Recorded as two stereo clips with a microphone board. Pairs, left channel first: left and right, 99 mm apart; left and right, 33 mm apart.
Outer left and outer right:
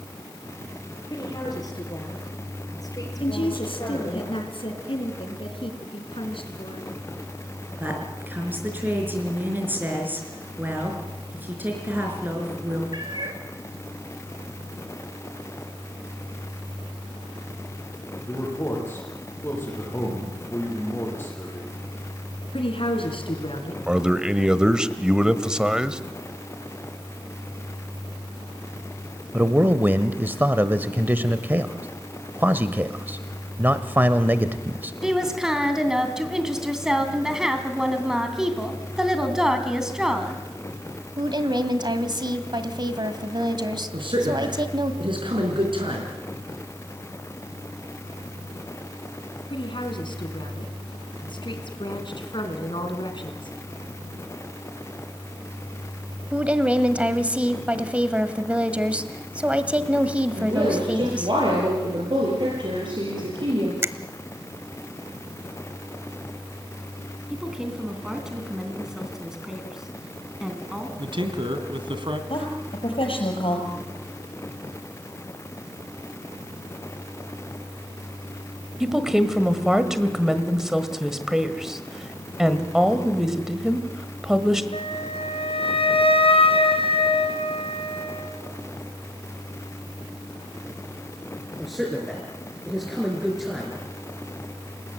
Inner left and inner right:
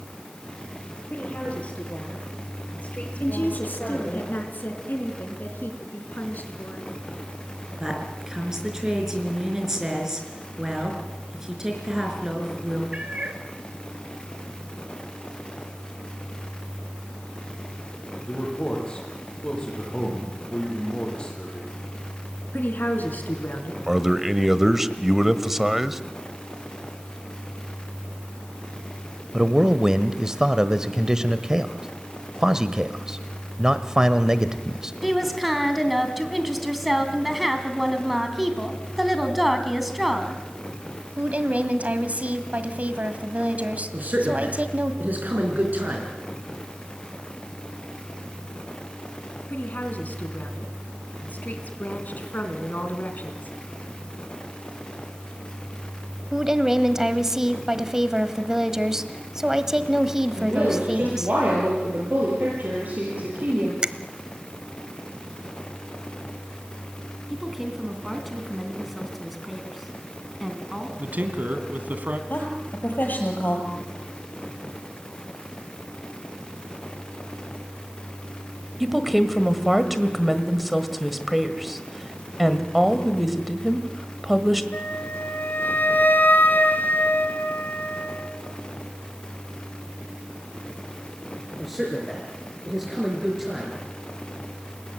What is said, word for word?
Three houses stood out. And Jesus stood at that said anything that he could be punished for. But comes the trades union and says, well, if you take the half loaf, we'll... The reports, closer to home, were even more disturbing. Pretty houses stood round it. Are there any others you would emphasize? But a whirlwind is thought of as a condition of chaos, quasi-chaos, not final negativeness. She was kind enough to interest herself in behalf of one of my people, the little darky Estrada. Food and raiment I received by the favor of the villagers, well, so I take note. It has come in good time. Pretty houses stood round it. The streets branched from it in all directions. Food and raiment I receive by the favor of the villagers, so I take no heed for those things. People came from afar to recommend themselves to his prayers, and all... The tinker with the front... Ah, a professional call. People came from afar to recommend themselves to his prayers, and all who visited him published I'm certain of that. It has come in good time.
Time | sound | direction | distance
1.1 | a woman speaking | 40° left (ahead or behind) | 7 m
3.2 | a woman speaking | 70° left (ahead or behind) | 3 m
7.8 | a woman speaking | 20° right (ahead or behind) | 4.5 m
12.9 | a cat meowing | 50° right (ahead or behind) | 2.5 m
18.3 | a man speaking | 25° left (ahead or behind) | 9 m
22.5 | a woman speaking | 70° left (ahead or behind) | 4 m
23.9 | a man speaking | 10° right (ahead or behind) | 1.0 m
29.3 | a man speaking | 20° right (ahead or behind) | 0.9 m
35.0 | a woman speaking | 5° right (ahead or behind) | 2.5 m
41.2 | a woman speaking | 50° right (ahead or behind) | 1.8 m
43.9 | a man speaking | 65° right (ahead or behind) | 4.5 m
49.5 | a woman speaking | 60° left (ahead or behind) | 3 m
56.3 | a woman speaking | 15° right (ahead or behind) | 1.2 m
60.4 | a woman speaking | 55° right (ahead or behind) | 6.5 m
63.8 | a finger snap | 25° right (ahead or behind) | 0.9 m
67.3 | a woman speaking | 5° right (ahead or behind) | 3.5 m
71.0 | a man speaking | 60° right (ahead or behind) | 2.5 m
72.3 | a woman speaking | 70° left (ahead or behind) | 6 m
78.8 | a woman speaking | 5° right (ahead or behind) | 1.6 m
84.7 | a flute | 80° left | 2 m
91.6 | a man speaking | centre (ahead or behind) | 4 m